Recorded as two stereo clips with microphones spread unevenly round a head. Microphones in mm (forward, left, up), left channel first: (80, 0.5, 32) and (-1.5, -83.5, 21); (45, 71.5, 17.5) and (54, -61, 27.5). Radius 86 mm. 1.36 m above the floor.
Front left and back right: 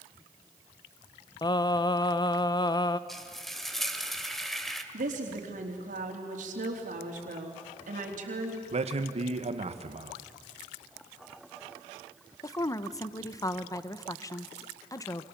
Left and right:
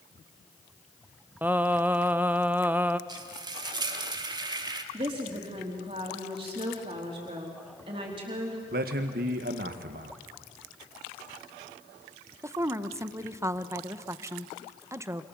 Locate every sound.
1.4 s singing: 10° right, 0.8 m
3.1 s frying: 35° right, 1.7 m
4.9 s a woman speaking: 150° right, 3.5 m
8.7 s a man speaking: 110° right, 1.8 m
12.4 s a woman speaking: 15° right, 1.0 m